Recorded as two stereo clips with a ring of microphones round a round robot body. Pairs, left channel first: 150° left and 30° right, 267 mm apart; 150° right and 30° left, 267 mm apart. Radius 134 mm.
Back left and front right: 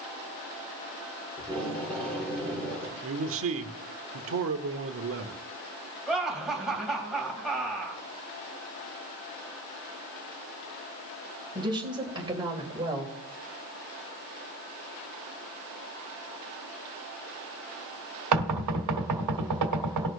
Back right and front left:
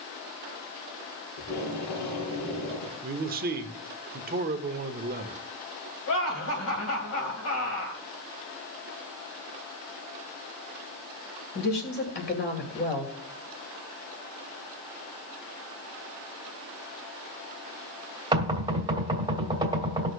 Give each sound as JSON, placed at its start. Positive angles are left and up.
{"t": 1.4, "sound": "tape being pulled", "azimuth_deg": -125, "distance_m": 4.5}
{"t": 3.0, "sound": "a man speaking", "azimuth_deg": -15, "distance_m": 1.1}
{"t": 6.1, "sound": "laughter", "azimuth_deg": -120, "distance_m": 3.5}
{"t": 11.6, "sound": "a woman speaking", "azimuth_deg": -100, "distance_m": 2.5}
{"t": 18.3, "sound": "knocking", "azimuth_deg": -45, "distance_m": 1.4}